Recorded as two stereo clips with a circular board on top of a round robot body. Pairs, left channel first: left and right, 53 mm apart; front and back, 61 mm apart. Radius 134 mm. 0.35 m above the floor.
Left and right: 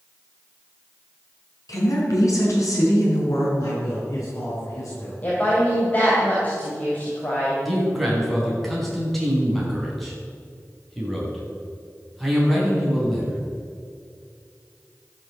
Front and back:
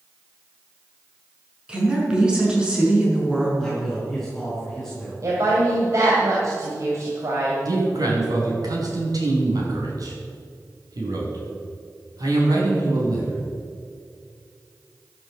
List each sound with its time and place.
1.7 s a woman speaking: 105° left, 5 m
3.6 s a man speaking: 85° left, 5.5 m
5.2 s a woman speaking: 150° left, 3 m
7.7 s a man speaking: 175° left, 5 m